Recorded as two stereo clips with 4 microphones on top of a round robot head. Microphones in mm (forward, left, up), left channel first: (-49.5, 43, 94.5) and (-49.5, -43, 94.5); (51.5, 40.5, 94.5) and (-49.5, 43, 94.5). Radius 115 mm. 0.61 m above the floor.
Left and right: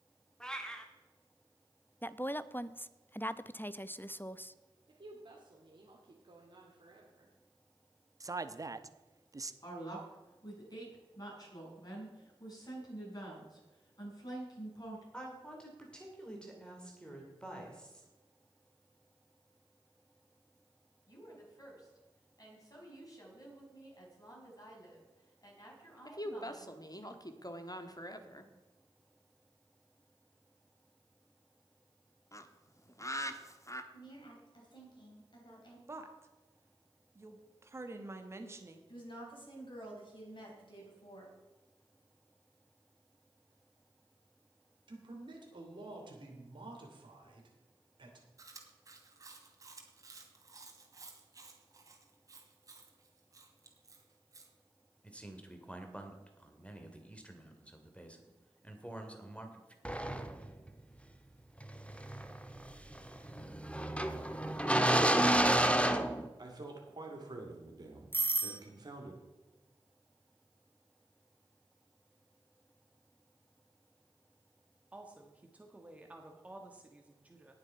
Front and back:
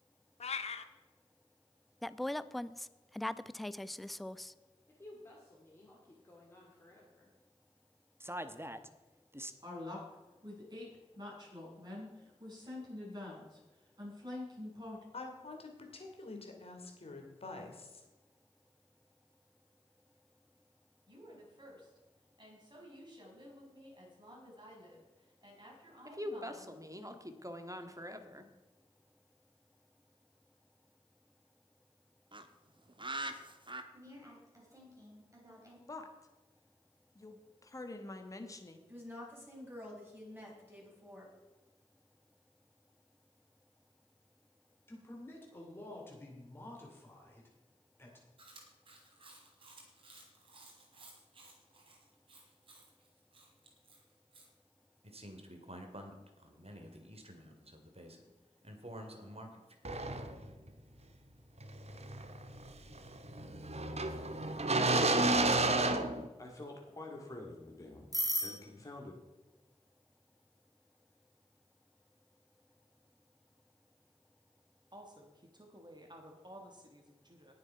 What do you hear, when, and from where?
0.4 s a cat meowing: 5° left, 0.7 m
2.0 s a woman speaking: 85° left, 0.6 m
4.9 s a woman speaking: 65° right, 2.0 m
8.2 s a man speaking: 125° right, 0.9 m
9.6 s a woman speaking: 130° left, 6 m
15.1 s a woman speaking: 10° left, 2.5 m
21.1 s a woman speaking: 135° left, 5 m
26.1 s a woman speaking: 125° left, 1.4 m
32.3 s a bird: 140° left, 1.0 m
33.9 s a woman speaking: 120° left, 3.5 m
35.9 s a woman speaking: 45° right, 1.4 m
38.9 s a woman speaking: 110° left, 5.5 m
44.9 s a man speaking: 70° right, 3 m
48.4 s chewing: 140° right, 2 m
55.0 s a man speaking: 165° left, 2 m
59.9 s a sliding door: 165° left, 0.8 m
66.4 s a man speaking: 55° right, 2.5 m
68.1 s a doorbell: 145° left, 1.6 m
74.9 s a woman speaking: 160° right, 1.5 m